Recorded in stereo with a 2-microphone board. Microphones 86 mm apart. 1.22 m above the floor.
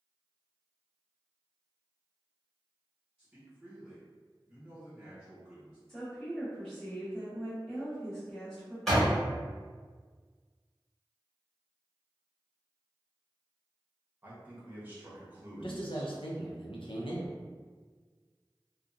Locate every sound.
3.2 s a man speaking: 20° right (ahead or behind), 1.3 m
5.9 s a woman speaking: 10° left (ahead or behind), 0.7 m
8.9 s a door slam: 5° left (ahead or behind), 1.2 m
14.2 s a man speaking: 20° right (ahead or behind), 0.9 m
15.6 s a man speaking: 80° left, 0.5 m